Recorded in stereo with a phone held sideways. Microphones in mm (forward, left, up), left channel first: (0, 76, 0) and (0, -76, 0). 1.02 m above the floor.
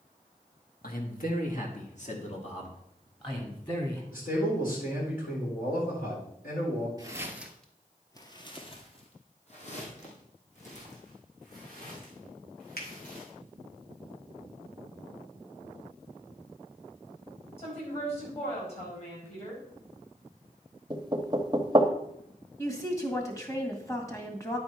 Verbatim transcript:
I am very happy, said little Bob. I am very... The stable will stand between the wall of the hut and a wall... Something rose to boil, tell the man, Peter. You see to what a train of thought I am dropped.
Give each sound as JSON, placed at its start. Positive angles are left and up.
{"t": 0.8, "sound": "a man speaking", "side_deg": 75, "distance_m": 1.6}
{"t": 4.1, "sound": "a man speaking", "side_deg": 70, "distance_m": 4.0}
{"t": 7.0, "sound": "footsteps", "side_deg": -25, "distance_m": 1.1}
{"t": 12.8, "sound": "a finger snap", "side_deg": 85, "distance_m": 1.8}
{"t": 17.6, "sound": "a woman speaking", "side_deg": 40, "distance_m": 5.0}
{"t": 20.9, "sound": "knocking", "side_deg": -30, "distance_m": 0.7}
{"t": 22.6, "sound": "a woman speaking", "side_deg": 20, "distance_m": 1.8}